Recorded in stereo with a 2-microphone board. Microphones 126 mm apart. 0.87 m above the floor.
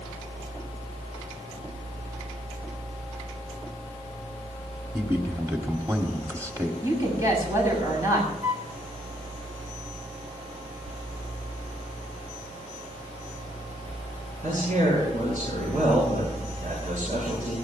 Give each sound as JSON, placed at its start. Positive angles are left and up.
{"t": 4.9, "sound": "a man speaking", "side_deg": -20, "distance_m": 2.0}
{"t": 6.8, "sound": "a woman speaking", "side_deg": -25, "distance_m": 7.0}
{"t": 8.4, "sound": "a flute", "side_deg": -15, "distance_m": 1.0}
{"t": 14.4, "sound": "a man speaking", "side_deg": -85, "distance_m": 8.5}